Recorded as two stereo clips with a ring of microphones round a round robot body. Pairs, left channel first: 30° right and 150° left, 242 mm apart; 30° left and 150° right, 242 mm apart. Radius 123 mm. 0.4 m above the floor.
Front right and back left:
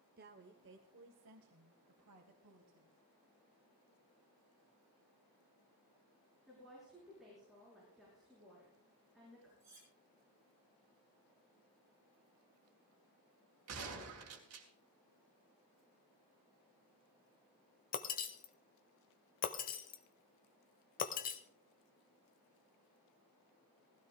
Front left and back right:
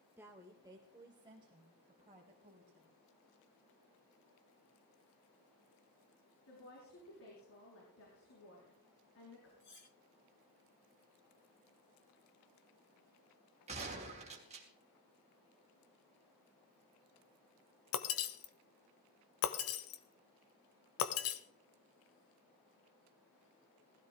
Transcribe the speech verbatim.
Dowie faithfully sent him a private bulletin. The boys from the baseball left ducks to water, and the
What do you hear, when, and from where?
0.2 s a woman speaking: 135° left, 1.1 m; by 3.0 s 145° left, 3 m
6.5 s a woman speaking: 60° left, 6 m
9.6 s cutlery clinking: 70° left, 10 m
13.7 s a gunshot: 150° left, 2.5 m
17.9 s breaking glass: 20° left, 1.1 m